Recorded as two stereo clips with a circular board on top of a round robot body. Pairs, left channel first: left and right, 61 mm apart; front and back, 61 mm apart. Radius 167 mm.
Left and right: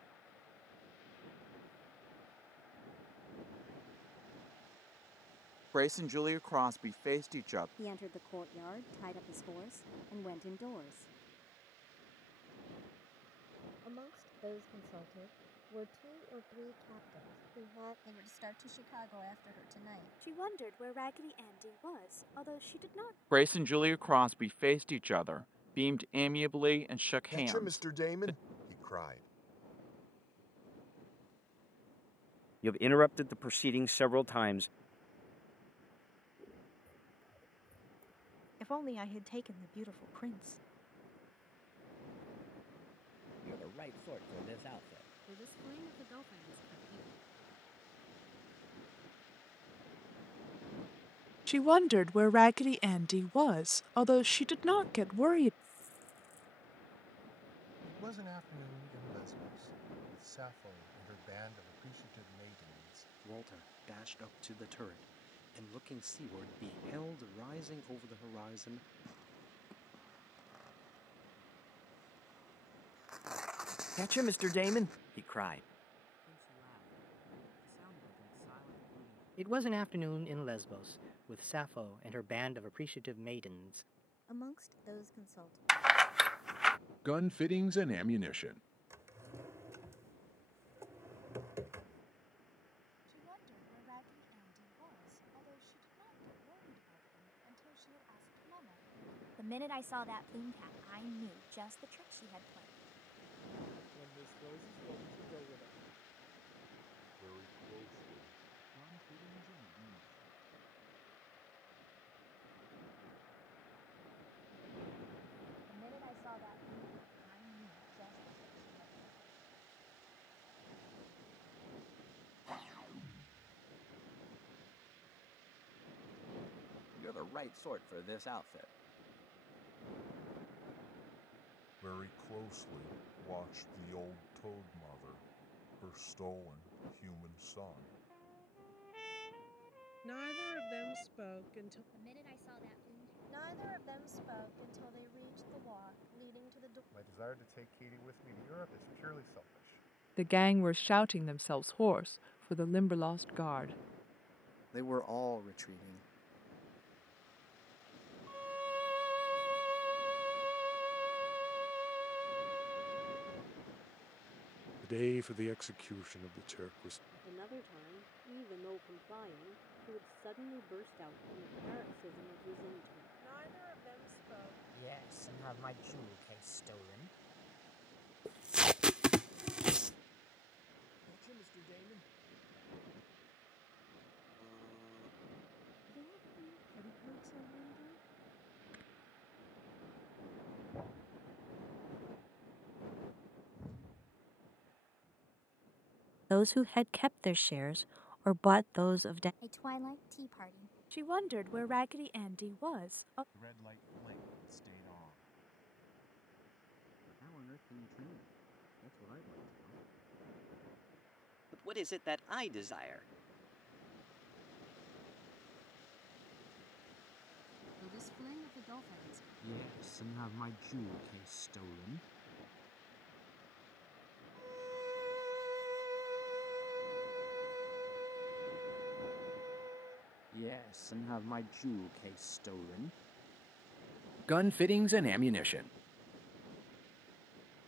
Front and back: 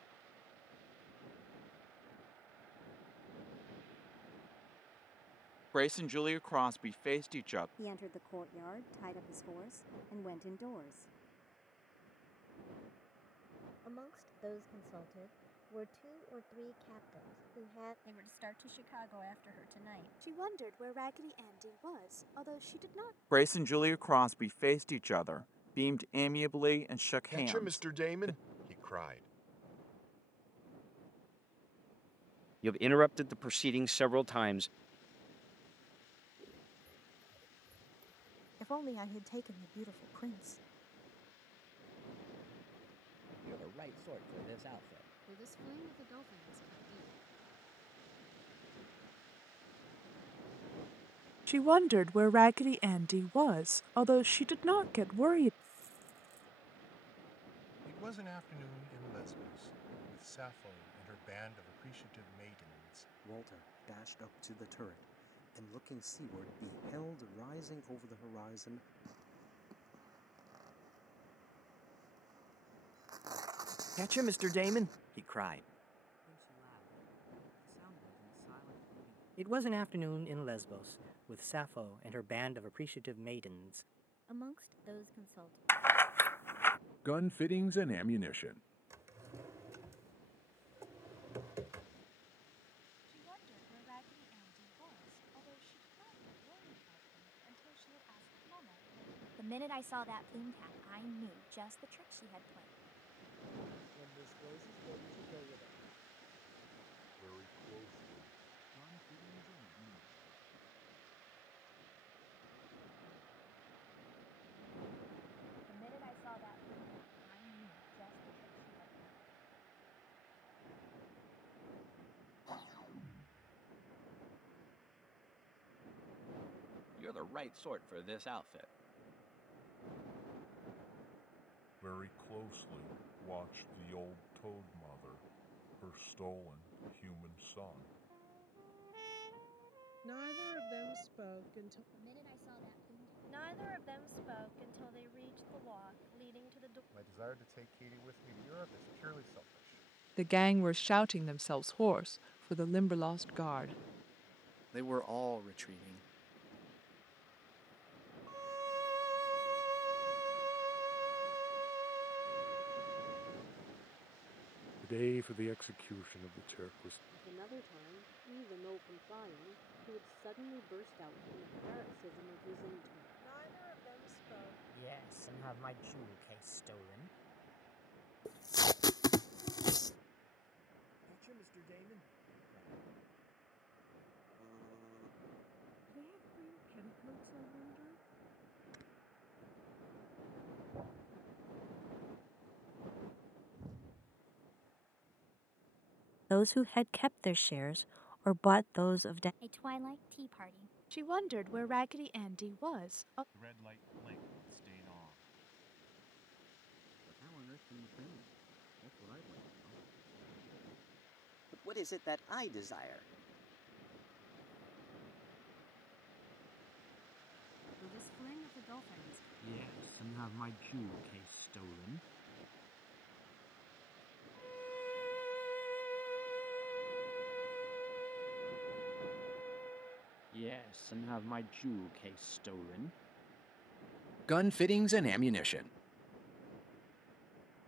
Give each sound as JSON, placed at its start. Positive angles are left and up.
{"t": 5.7, "sound": "a woman speaking", "azimuth_deg": -75}
{"t": 7.8, "sound": "a woman speaking", "azimuth_deg": 45}
{"t": 13.8, "sound": "a woman speaking", "azimuth_deg": -95}
{"t": 18.1, "sound": "a woman speaking", "azimuth_deg": -125}
{"t": 20.2, "sound": "a woman speaking", "azimuth_deg": 140}
{"t": 23.3, "sound": "a woman speaking", "azimuth_deg": -30}
{"t": 27.3, "sound": "a man speaking", "azimuth_deg": 105}
{"t": 32.6, "sound": "a man speaking", "azimuth_deg": 105}
{"t": 36.4, "sound": "scissors", "azimuth_deg": 165}
{"t": 38.6, "sound": "a woman speaking", "azimuth_deg": 15}
{"t": 43.4, "sound": "a man speaking", "azimuth_deg": 145}
{"t": 45.3, "sound": "a woman speaking", "azimuth_deg": -155}
{"t": 51.5, "sound": "a woman speaking", "azimuth_deg": 170}
{"t": 55.6, "sound": "a dropped coin", "azimuth_deg": 140}
{"t": 57.9, "sound": "a man speaking", "azimuth_deg": -90}
{"t": 63.2, "sound": "a man speaking", "azimuth_deg": -15}
{"t": 69.0, "sound": "tearing paper", "azimuth_deg": -170}
{"t": 74.0, "sound": "a man speaking", "azimuth_deg": 135}
{"t": 76.3, "sound": "a man speaking", "azimuth_deg": -140}
{"t": 79.4, "sound": "a man speaking", "azimuth_deg": -145}
{"t": 84.3, "sound": "a woman speaking", "azimuth_deg": 120}
{"t": 85.7, "sound": "keys jangling", "azimuth_deg": -10}
{"t": 87.0, "sound": "a man speaking", "azimuth_deg": -25}
{"t": 88.9, "sound": "a drawer", "azimuth_deg": -140}
{"t": 93.1, "sound": "a woman speaking", "azimuth_deg": -80}
{"t": 99.4, "sound": "a woman speaking", "azimuth_deg": -135}
{"t": 104.0, "sound": "a woman speaking", "azimuth_deg": 145}
{"t": 107.2, "sound": "a man speaking", "azimuth_deg": -85}
{"t": 108.7, "sound": "a man speaking", "azimuth_deg": -95}
{"t": 115.7, "sound": "a woman speaking", "azimuth_deg": -60}
{"t": 122.5, "sound": "a whoosh", "azimuth_deg": -10}
{"t": 127.0, "sound": "a man speaking", "azimuth_deg": 105}
{"t": 131.8, "sound": "a man speaking", "azimuth_deg": 55}
{"t": 138.1, "sound": "a trumpet", "azimuth_deg": -170}
{"t": 140.0, "sound": "a woman speaking", "azimuth_deg": 175}
{"t": 141.9, "sound": "a woman speaking", "azimuth_deg": -175}
{"t": 143.3, "sound": "a woman speaking", "azimuth_deg": -115}
{"t": 146.9, "sound": "a man speaking", "azimuth_deg": 135}
{"t": 150.2, "sound": "a woman speaking", "azimuth_deg": 60}
{"t": 154.7, "sound": "a man speaking", "azimuth_deg": 90}
{"t": 158.3, "sound": "a violin", "azimuth_deg": -155}
{"t": 164.8, "sound": "a man speaking", "azimuth_deg": -10}
{"t": 167.1, "sound": "a woman speaking", "azimuth_deg": -145}
{"t": 173.2, "sound": "a woman speaking", "azimuth_deg": -35}
{"t": 174.7, "sound": "a woman speaking", "azimuth_deg": 45}
{"t": 178.2, "sound": "tape being pulled", "azimuth_deg": -15}
{"t": 181.1, "sound": "a man speaking", "azimuth_deg": 130}
{"t": 184.4, "sound": "typing on a keyboard", "azimuth_deg": -175}
{"t": 185.9, "sound": "a woman speaking", "azimuth_deg": 115}
{"t": 188.7, "sound": "snoring", "azimuth_deg": -155}
{"t": 190.7, "sound": "a thud", "azimuth_deg": 170}
{"t": 196.3, "sound": "a woman speaking", "azimuth_deg": -45}
{"t": 199.4, "sound": "a woman speaking", "azimuth_deg": 115}
{"t": 200.9, "sound": "a woman speaking", "azimuth_deg": -125}
{"t": 203.3, "sound": "a man speaking", "azimuth_deg": 110}
{"t": 207.1, "sound": "a man speaking", "azimuth_deg": 120}
{"t": 211.5, "sound": "a man speaking", "azimuth_deg": -15}
{"t": 217.8, "sound": "a woman speaking", "azimuth_deg": -60}
{"t": 219.4, "sound": "a woman speaking", "azimuth_deg": 60}
{"t": 224.3, "sound": "a violin", "azimuth_deg": -65}
{"t": 230.3, "sound": "a woman speaking", "azimuth_deg": 65}
{"t": 234.3, "sound": "a man speaking", "azimuth_deg": -70}